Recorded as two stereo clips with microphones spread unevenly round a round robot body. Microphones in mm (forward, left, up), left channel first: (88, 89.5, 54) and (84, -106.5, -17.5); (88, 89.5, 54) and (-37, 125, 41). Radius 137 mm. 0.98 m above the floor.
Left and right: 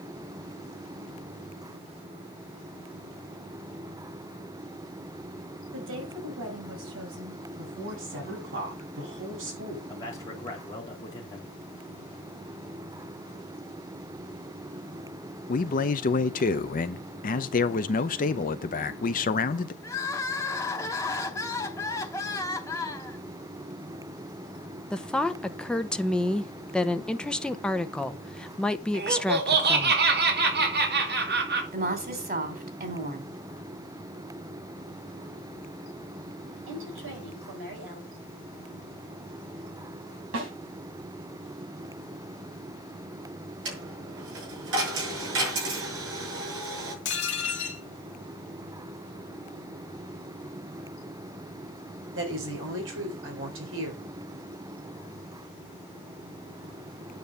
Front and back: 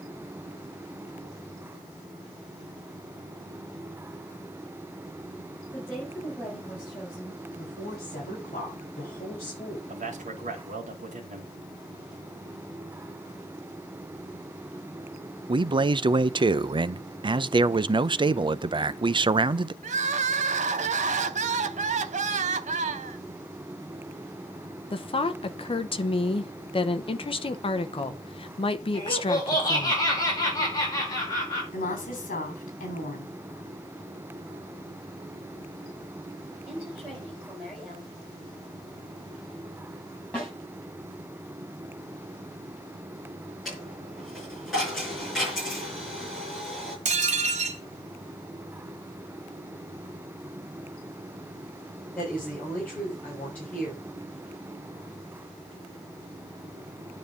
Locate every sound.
5.7 s a woman speaking: 95° right, 5 m
7.6 s a woman speaking: 80° right, 6 m
9.9 s a man speaking: 175° left, 3 m
15.5 s a man speaking: 150° left, 0.6 m
19.8 s crying: 150° left, 0.6 m
24.9 s a woman speaking: 25° right, 0.9 m
28.9 s laughter: 90° right, 2.5 m
31.7 s a woman speaking: 55° right, 3.5 m
36.7 s a woman speaking: 110° right, 5.5 m
40.3 s a snare drum: 100° right, 7 m
43.6 s a dropped coin: 105° right, 5.5 m
47.0 s dishes clattering: 140° left, 1.9 m
52.1 s a woman speaking: 100° right, 4 m